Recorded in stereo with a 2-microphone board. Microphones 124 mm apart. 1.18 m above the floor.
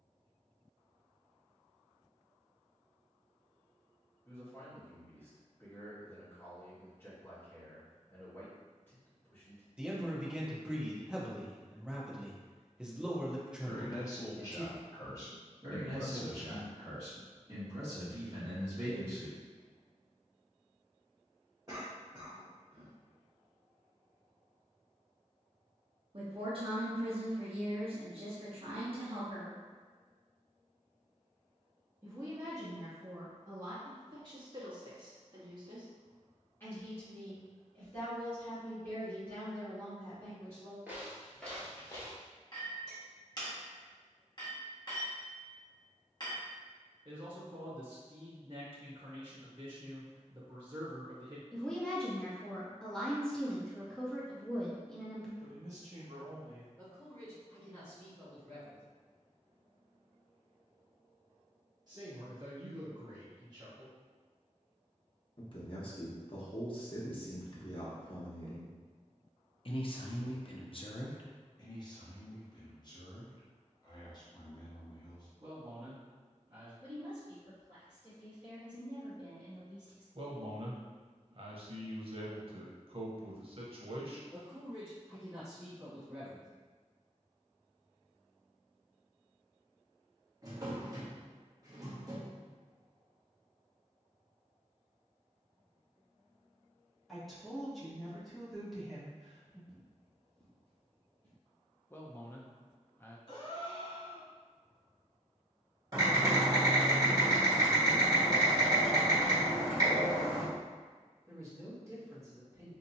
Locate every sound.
4.2 s a man speaking: 20° left (ahead or behind), 1.8 m
9.8 s a man speaking: 5° right (ahead or behind), 0.9 m
13.7 s a man speaking: 30° left (ahead or behind), 1.2 m
15.6 s a man speaking: 25° right (ahead or behind), 1.6 m
21.7 s a cough: 30° right (ahead or behind), 1.5 m
26.1 s a woman speaking: 50° right (ahead or behind), 0.9 m
32.0 s a woman speaking: 20° right (ahead or behind), 0.8 m
33.9 s a woman speaking: 35° right (ahead or behind), 1.3 m
36.6 s a woman speaking: 20° left (ahead or behind), 1.9 m
40.9 s footsteps: 15° right (ahead or behind), 1.3 m; by 42.2 s 30° left (ahead or behind), 2 m
42.5 s a clink: 35° left (ahead or behind), 1.4 m
47.0 s a man speaking: 40° right (ahead or behind), 0.7 m
51.5 s a woman speaking: 5° left (ahead or behind), 0.6 m
55.4 s a man speaking: 65° right (ahead or behind), 1.3 m
56.8 s a man speaking: 25° left (ahead or behind), 2.0 m
61.9 s a man speaking: 35° right (ahead or behind), 0.7 m
65.4 s a man speaking: 45° left (ahead or behind), 1.2 m
69.7 s a man speaking: 45° left (ahead or behind), 0.6 m
71.6 s a man speaking: 35° left (ahead or behind), 0.9 m
75.4 s a man speaking: 45° right (ahead or behind), 1.8 m
76.8 s a woman speaking: 15° right (ahead or behind), 1.9 m
80.2 s a man speaking: 50° right (ahead or behind), 0.8 m
84.3 s a man speaking: 10° right (ahead or behind), 1.3 m
90.4 s a drawer: 30° right (ahead or behind), 0.9 m
97.1 s a woman speaking: centre (ahead or behind), 1.7 m
99.7 s footsteps: centre (ahead or behind), 1.2 m; by 101.4 s 15° left (ahead or behind), 2 m
101.9 s a man speaking: 20° left (ahead or behind), 0.6 m
103.3 s a gasp: 45° left (ahead or behind), 1.5 m
105.9 s typing on a keyboard: 30° right (ahead or behind), 1.7 m
111.3 s a man speaking: 25° right (ahead or behind), 1.7 m